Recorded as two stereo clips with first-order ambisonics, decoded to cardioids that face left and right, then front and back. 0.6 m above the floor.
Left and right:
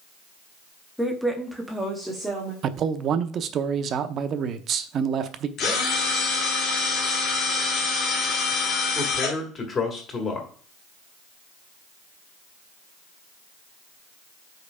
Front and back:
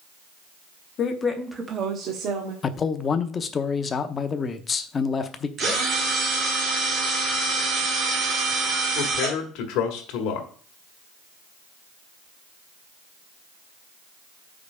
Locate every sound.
1.0 s a woman speaking: straight ahead, 1.0 m; by 2.5 s 170° right, 1.6 m
2.6 s a man speaking: 55° right, 0.7 m
5.6 s a drill: 130° left, 1.9 m
8.9 s a man speaking: 25° left, 1.9 m